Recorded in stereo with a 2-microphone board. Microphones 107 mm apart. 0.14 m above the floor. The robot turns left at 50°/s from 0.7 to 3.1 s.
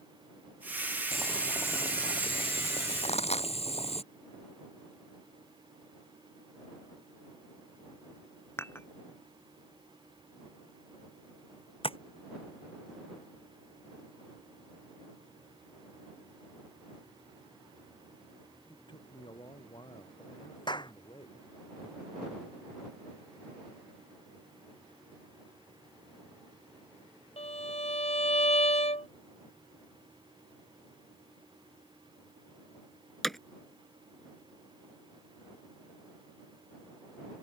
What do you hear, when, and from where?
1.1 s boiling: straight behind; by 4.0 s 85° left
3.0 s a pop: 80° left; by 3.5 s 75° left (ahead or behind)
8.6 s dishes clattering: 25° left (ahead or behind)
11.8 s tapping: 60° left (ahead or behind)
18.7 s a man speaking: 50° left (ahead or behind)
20.7 s a clap: 45° left (ahead or behind)
27.4 s a violin: 75° left (ahead or behind)
33.2 s hammering: centre (ahead or behind)